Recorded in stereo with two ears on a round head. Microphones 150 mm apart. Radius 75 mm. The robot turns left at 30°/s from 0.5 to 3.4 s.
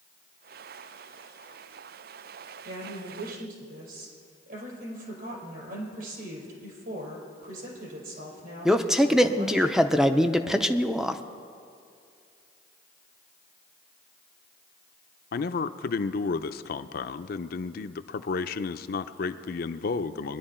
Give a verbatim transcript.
And in addition to this, everything forgotten or unperceived before presented itself now. You have taken it into your head that I mean to pension you off. I never could endure this compound, and indeed the preparation is not greatly in vogue among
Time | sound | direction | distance
2.6 | a woman speaking | 80° right | 5 m
8.7 | a man speaking | centre (ahead or behind) | 0.5 m
15.3 | a man speaking | 60° left (ahead or behind) | 0.5 m